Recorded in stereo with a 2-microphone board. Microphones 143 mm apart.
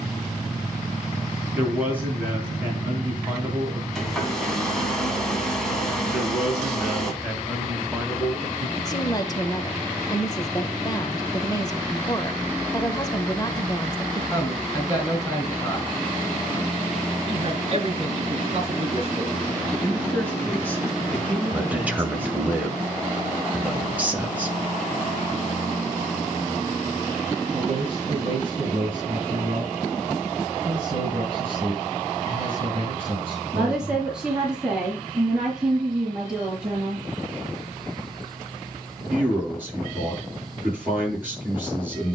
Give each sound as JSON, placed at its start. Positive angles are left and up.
{"t": 1.6, "sound": "a man speaking", "side_deg": -15, "distance_m": 3.0}
{"t": 4.0, "sound": "a hair dryer", "side_deg": 5, "distance_m": 2.0}
{"t": 6.1, "sound": "a man speaking", "side_deg": -10, "distance_m": 4.0}
{"t": 8.8, "sound": "a woman speaking", "side_deg": 25, "distance_m": 0.9}
{"t": 14.3, "sound": "a man speaking", "side_deg": 20, "distance_m": 3.5}
{"t": 17.3, "sound": "a man speaking", "side_deg": -40, "distance_m": 4.0}
{"t": 19.8, "sound": "a man speaking", "side_deg": 10, "distance_m": 4.5}
{"t": 21.5, "sound": "a man speaking", "side_deg": -10, "distance_m": 2.0}
{"t": 27.5, "sound": "a man speaking", "side_deg": -35, "distance_m": 3.5}
{"t": 33.5, "sound": "a woman speaking", "side_deg": -5, "distance_m": 5.0}
{"t": 39.1, "sound": "a man speaking", "side_deg": -15, "distance_m": 6.5}